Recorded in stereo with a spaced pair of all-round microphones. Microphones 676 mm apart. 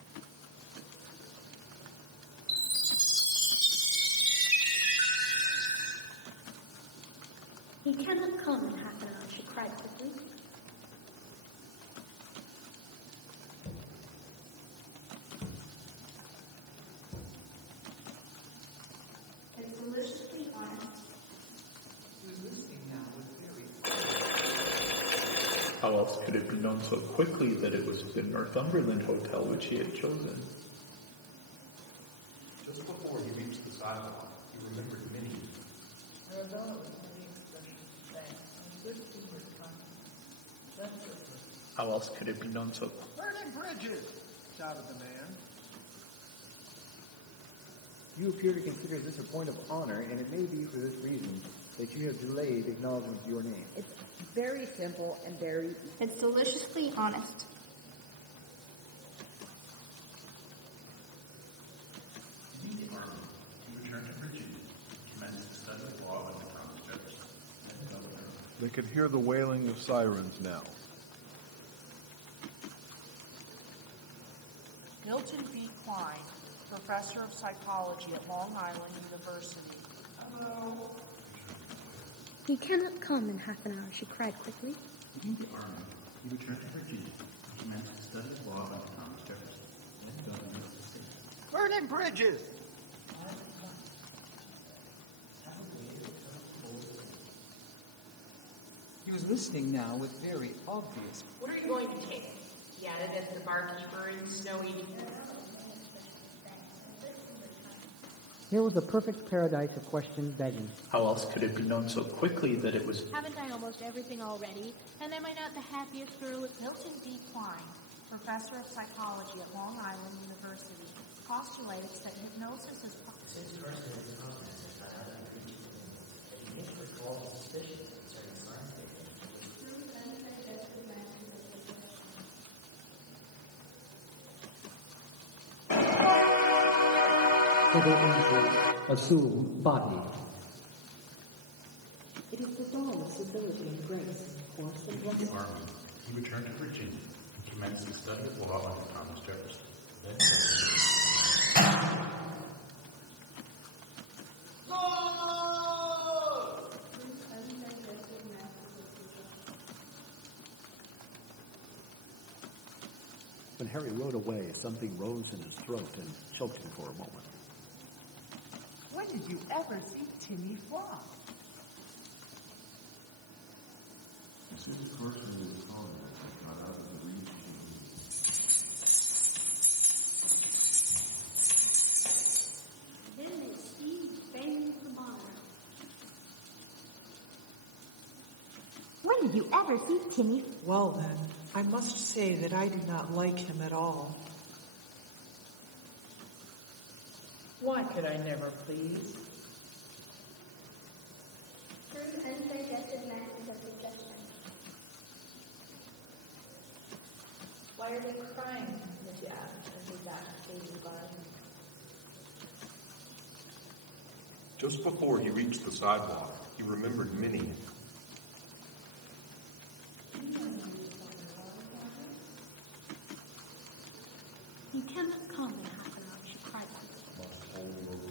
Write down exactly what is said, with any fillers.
He cannot come in half an hour, she cried quickly. It's deliciously honest. We're listening now with very... How else could it be known so quickly that it was the Northumberland Hotel which he had chosen? Just before he reached the sidewalk, he remembered Minnie. Arabella was having expression of thanks and good humored confidence. That's her. How else could it be known so quickly? Burning bridges! Shouted the man. You appear to consider this a point of honor, and it may be for this reason that you have delayed acknowledgement of your name. It's very simple and very easy. It's deliciously honest. Meet Arnold. He returned to Virginia. He commenced to study law under Thomas Jefferson and the governor. They could hear the wailing of sirens now. Milton B. Klein, professor of psychology at Long Island University. Hello. He cannot come in half an hour, she cried quickly. Meet Arnold. He returned to Virginia. He commenced to study law under Thomas Jefferson and the governor of the state. Burning bridges! He was listening now with very obvious... What are you going to take? He added as the barkeeper in snowy... Here was a perfect paradise of question begging. How else could it be known so quickly that it was... Haven't I almost everything already? And am I not the happiest girl at... Milton B. Klein, professor of psychology at Long Island University, postulates that hypnosis is... Since first there is confidence in child and creature things, that he makes recall suspicion concerning scientific for the angel, a soul body. It is the dawn of civility and grace, force and blessing. The army. He returned to Virginia and commenced the study of law under Thomas Jefferson. Then when Harry rode away, something rose in his throat and choked him for a moment. When did you ever see Timmy fly? As soon as Carson was home, I got out of the reach. Then they see banging the barn. When did you ever see Timmy? Well then, I must say that I do not like him at all. Why could I never please? Through undigested masses of suggestion. Why are they crying? Missy asked as he back fading by. Just before he reached the sidewalk, he remembered Minnie. He cannot come in half an hour, she cried.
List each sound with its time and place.
2.5 s a chime: 35° left (ahead or behind), 7 m
7.8 s a woman speaking: 75° left (ahead or behind), 2.5 m
13.7 s a thud: 10° left (ahead or behind), 1.6 m
19.6 s a woman speaking: 40° left (ahead or behind), 9 m
22.2 s a woman speaking: 25° right (ahead or behind), 5.5 m
23.8 s boiling: 60° left (ahead or behind), 2 m
25.8 s a man speaking: 60° left (ahead or behind), 1.6 m
32.6 s a man speaking: 50° left (ahead or behind), 4.5 m
36.3 s a woman speaking: 75° left (ahead or behind), 7 m
41.8 s a man speaking: 55° left (ahead or behind), 1.6 m
43.2 s a man speaking: 40° left (ahead or behind), 1.7 m
48.2 s a man speaking: 80° left, 1.1 m
53.8 s a woman speaking: 15° right (ahead or behind), 0.8 m
56.0 s a woman speaking: 30° right (ahead or behind), 0.7 m
62.5 s a man speaking: 20° right (ahead or behind), 6.5 m
68.6 s a man speaking: 55° right (ahead or behind), 0.6 m
75.0 s a woman speaking: 40° right (ahead or behind), 1.1 m
80.2 s a man speaking: 25° right (ahead or behind), 9.5 m
82.5 s a woman speaking: 15° left (ahead or behind), 0.5 m
85.1 s a man speaking: 25° left (ahead or behind), 2.5 m
91.5 s a man speaking: 35° right (ahead or behind), 0.6 m
93.0 s a man speaking: 10° right (ahead or behind), 6.5 m
99.1 s a woman speaking: 55° left (ahead or behind), 0.9 m
101.4 s a woman speaking: 90° left, 5 m
104.9 s a woman speaking: 15° right (ahead or behind), 6.5 m
108.5 s a man speaking: centre (ahead or behind), 0.5 m
110.9 s a man speaking: 85° left, 1.8 m
113.1 s a woman speaking: centre (ahead or behind), 1.5 m
116.6 s a woman speaking: 35° left (ahead or behind), 1.8 m
123.2 s a man speaking: 55° left (ahead or behind), 6 m
129.6 s a woman speaking: 10° left (ahead or behind), 9.5 m
135.7 s a bell: 40° left (ahead or behind), 1.2 m
137.7 s a man speaking: 85° left, 1.4 m
142.3 s a woman speaking: 10° left (ahead or behind), 3 m
144.9 s a man speaking: 75° left (ahead or behind), 4.5 m
150.2 s a door slam: 35° left (ahead or behind), 4.5 m
154.7 s a shout: 10° right (ahead or behind), 8 m
156.9 s a woman speaking: 15° left (ahead or behind), 8 m
163.6 s a man speaking: 5° left (ahead or behind), 0.8 m
168.9 s a woman speaking: 45° left (ahead or behind), 1.0 m
174.5 s a man speaking: 30° left (ahead or behind), 2.5 m
178.0 s a bell: 40° left (ahead or behind), 3 m
183.0 s a woman speaking: 25° right (ahead or behind), 3 m
189.0 s a woman speaking: 25° right (ahead or behind), 0.7 m
190.6 s a woman speaking: 70° right (ahead or behind), 1.5 m
197.6 s a woman speaking: 60° left (ahead or behind), 1.4 m
201.9 s a woman speaking: 80° left, 6.5 m
207.8 s a woman speaking: 5° right (ahead or behind), 5.5 m
214.6 s a man speaking: 55° right (ahead or behind), 1.9 m
220.1 s a woman speaking: 5° right (ahead or behind), 7.5 m
224.7 s a woman speaking: 25° left (ahead or behind), 2 m
227.0 s a man speaking: 75° left (ahead or behind), 6.5 m